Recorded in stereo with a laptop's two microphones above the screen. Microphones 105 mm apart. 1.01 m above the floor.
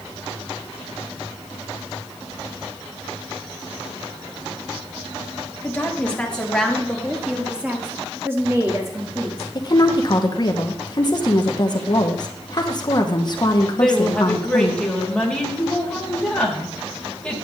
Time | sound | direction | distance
5.6 | a woman speaking | 15° left (ahead or behind) | 2 m
9.6 | a woman speaking | 40° left (ahead or behind) | 0.9 m
13.8 | a woman speaking | 10° left (ahead or behind) | 1.4 m